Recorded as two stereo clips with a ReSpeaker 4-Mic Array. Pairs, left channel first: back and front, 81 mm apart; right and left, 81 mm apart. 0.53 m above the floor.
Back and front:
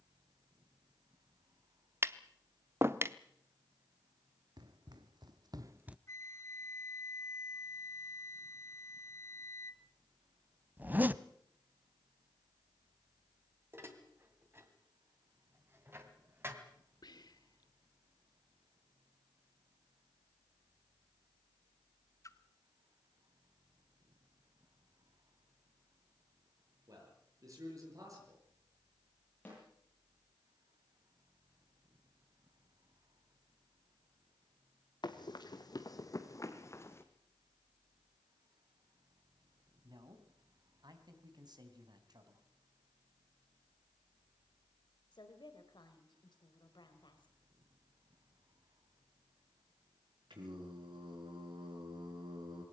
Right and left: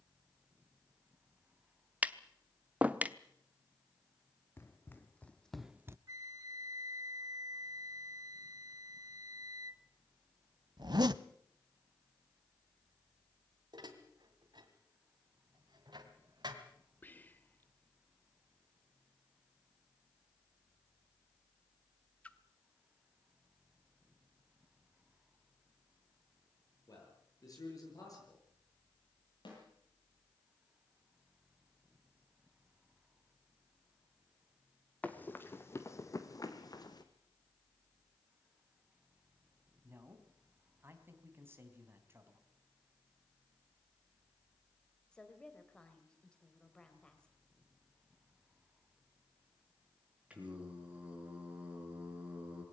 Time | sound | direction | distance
2.0 | tapping | 30° left | 0.8 m
4.6 | running footsteps | 30° right | 2 m
6.1 | a flute | 130° left | 0.8 m
10.8 | a zipper | 65° left | 0.6 m
13.7 | dishes clattering | 60° left | 2.5 m
17.0 | whispering | 155° right | 1.5 m
22.2 | a splash | 155° right | 1.0 m
26.9 | a man speaking | 45° right | 8.5 m
29.4 | a snare drum | 110° right | 10 m
35.0 | running footsteps | 160° right | 1.6 m
39.8 | a man speaking | 30° left | 3.5 m
45.1 | a woman speaking | 170° right | 2.5 m
50.3 | singing | 15° left | 5 m